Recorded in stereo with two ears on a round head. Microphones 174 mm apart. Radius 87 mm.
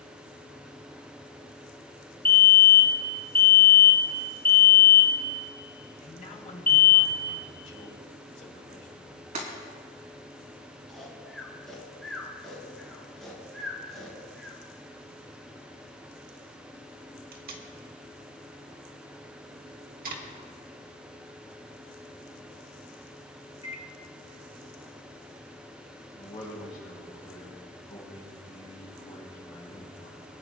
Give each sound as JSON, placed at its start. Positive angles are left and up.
{"t": 2.2, "sound": "a fire alarm", "side_deg": 10, "distance_m": 2.5}
{"t": 6.0, "sound": "a man speaking", "side_deg": 40, "distance_m": 3.0}
{"t": 9.3, "sound": "breaking glass", "side_deg": -40, "distance_m": 3.5}
{"t": 10.9, "sound": "snoring", "side_deg": 0, "distance_m": 3.0}
{"t": 17.3, "sound": "tape being pulled", "side_deg": -50, "distance_m": 1.8}
{"t": 23.6, "sound": "a microwave", "side_deg": 30, "distance_m": 1.0}
{"t": 26.1, "sound": "a man speaking", "side_deg": 30, "distance_m": 4.5}